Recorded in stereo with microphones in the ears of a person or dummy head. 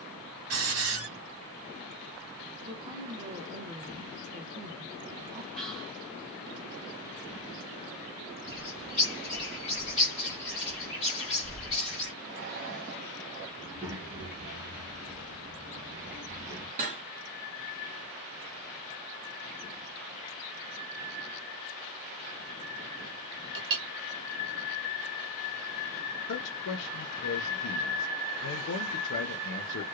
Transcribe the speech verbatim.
Such questions raise themes, and I'm going to try to answer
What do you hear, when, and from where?
0.5 s a hiss: 85° right, 1.6 m
2.6 s a woman speaking: 30° right (ahead or behind), 0.9 m
5.5 s whispering: 5° right (ahead or behind), 0.6 m
8.5 s a bird: 5° left (ahead or behind), 1.3 m
12.2 s breathing: 55° right (ahead or behind), 0.7 m
13.6 s a child speaking: 15° right (ahead or behind), 0.8 m
16.8 s cutlery clinking: 45° right (ahead or behind), 1.0 m
23.6 s a clink: 65° right (ahead or behind), 0.8 m
26.3 s a man speaking: 60° left (ahead or behind), 0.6 m